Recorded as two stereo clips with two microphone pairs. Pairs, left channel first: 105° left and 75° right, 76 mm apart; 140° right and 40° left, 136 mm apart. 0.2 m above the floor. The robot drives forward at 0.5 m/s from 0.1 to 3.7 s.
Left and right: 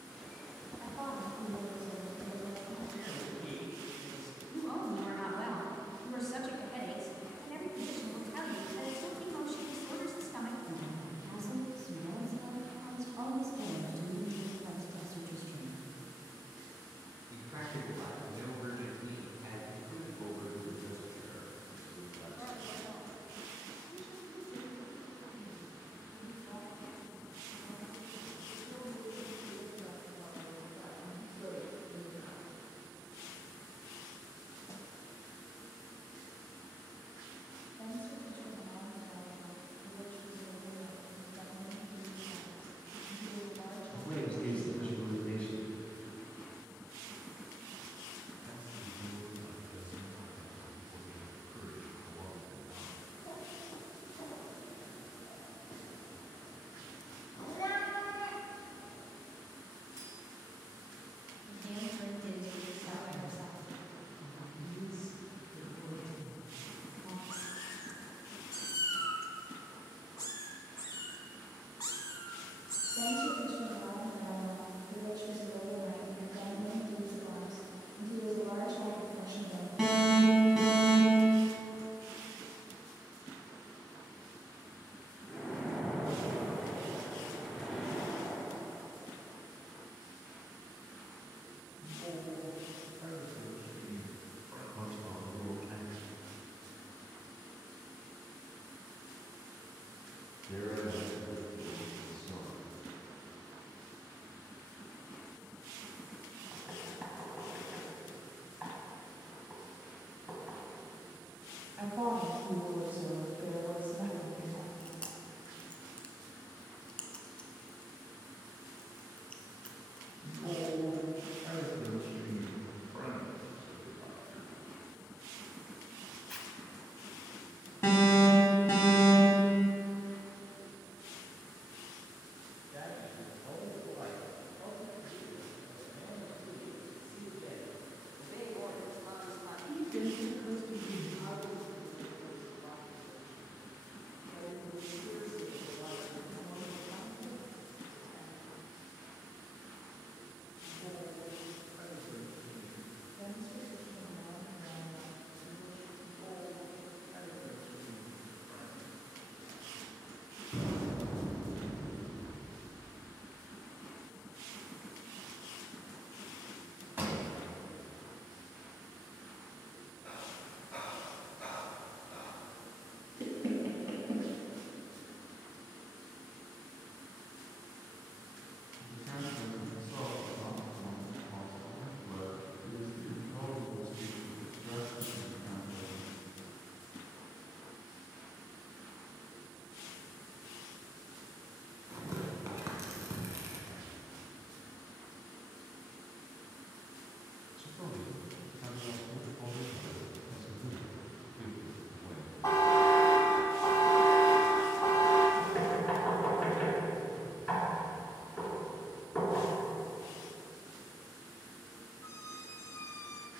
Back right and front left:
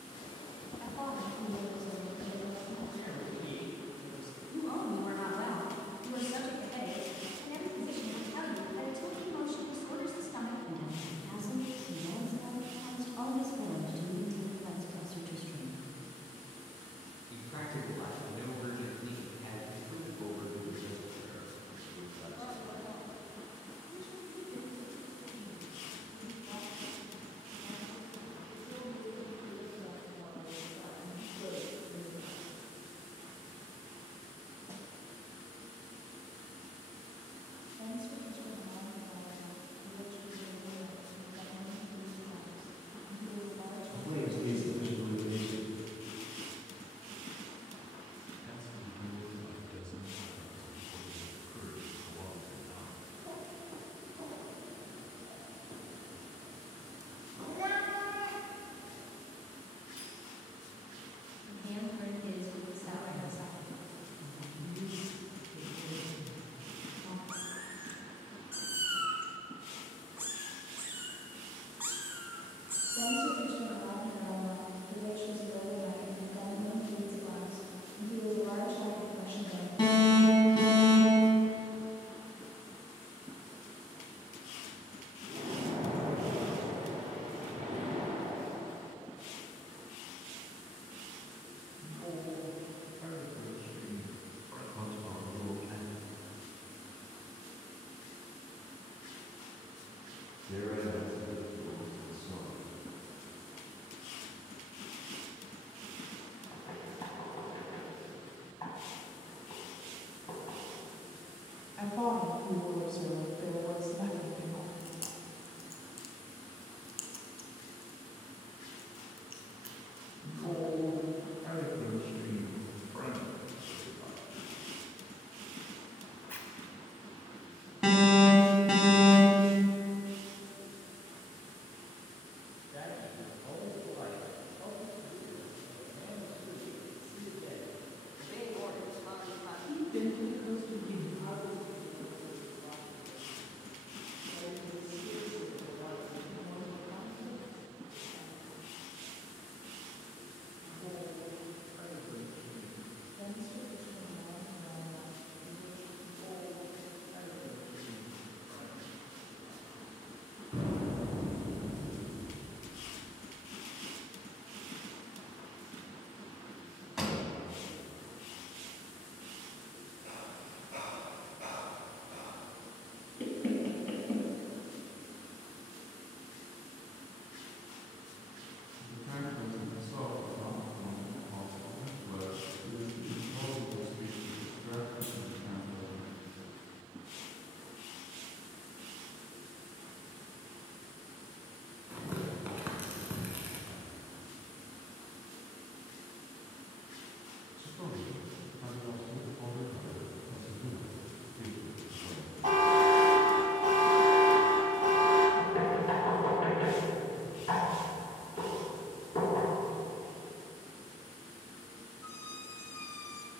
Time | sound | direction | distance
0.8 | a woman speaking | 85° right | 1.0 m
2.9 | a man speaking | 165° right | 1.4 m
4.5 | a woman speaking | 170° right | 1.5 m
10.7 | a woman speaking | 60° right | 1.5 m
17.3 | a man speaking | 95° right | 2.5 m
19.7 | a man speaking | 90° left | 1.3 m
22.4 | a woman speaking | 170° right | 1.6 m
24.3 | a woman speaking | 155° left | 1.7 m
28.5 | a woman speaking | 170° left | 2.5 m
34.7 | a snare drum | 100° left | 0.8 m
37.8 | a woman speaking | 50° left | 1.4 m
43.9 | a man speaking | 40° left | 1.8 m
48.4 | a man speaking | 75° right | 1.0 m
53.2 | a cat meowing | 95° left | 0.8 m
60.0 | cutlery clinking | 45° right | 1.2 m
61.5 | a woman speaking | 115° right | 1.1 m
62.8 | a man speaking | 30° left | 1.5 m
67.3 | a cat meowing | 110° left | 0.6 m
73.0 | a woman speaking | 70° right | 2.5 m
79.8 | an alarm | 155° right | 2.5 m
85.3 | a splash | 10° left | 1.4 m
91.8 | a man speaking | 55° right | 1.2 m
94.8 | a man speaking | 25° right | 1.5 m
100.5 | a man speaking | 155° left | 1.2 m
106.5 | knocking | 135° right | 1.3 m
111.8 | a woman speaking | 70° right | 1.0 m
114.8 | chewing | straight behind | 0.7 m
120.2 | a man speaking | 70° right | 1.4 m
126.3 | a zipper | 170° right | 0.9 m
127.8 | an alarm | 120° left | 1.7 m
132.7 | a man speaking | 105° right | 1.2 m
138.2 | a man speaking | 70° right | 1.3 m
139.7 | a woman speaking | 165° right | 2 m
141.2 | a woman speaking | 160° right | 2 m
146.3 | a woman speaking | 25° left | 1.5 m
150.6 | a man speaking | 20° right | 1.8 m
153.2 | a woman speaking | straight behind | 1.3 m
156.0 | a man speaking | 5° right | 1.8 m
160.5 | an explosion | 60° left | 2.5 m
167.0 | a pop | 50° right | 1.3 m
170.1 | breathing | 30° left | 1.1 m
173.2 | knocking | 75° right | 1.3 m
178.8 | a man speaking | 50° left | 1.3 m
185.0 | a clunk | 110° right | 1.5 m
191.9 | tearing paper | 35° right | 1.1 m
197.6 | a man speaking | 10° right | 1.0 m
202.4 | a buzzer | 50° left | 1.3 m
205.4 | knocking | straight behind | 2.5 m
212.0 | a squeak | 150° left | 0.5 m